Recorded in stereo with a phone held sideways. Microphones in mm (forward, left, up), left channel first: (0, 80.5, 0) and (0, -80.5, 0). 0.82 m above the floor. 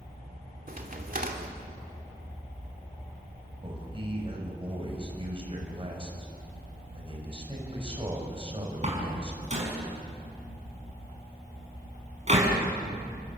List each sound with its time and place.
0.7 s a crack: 60° right (ahead or behind), 2.5 m
3.6 s a man speaking: 35° right (ahead or behind), 6 m
8.8 s a door slam: 45° right (ahead or behind), 5 m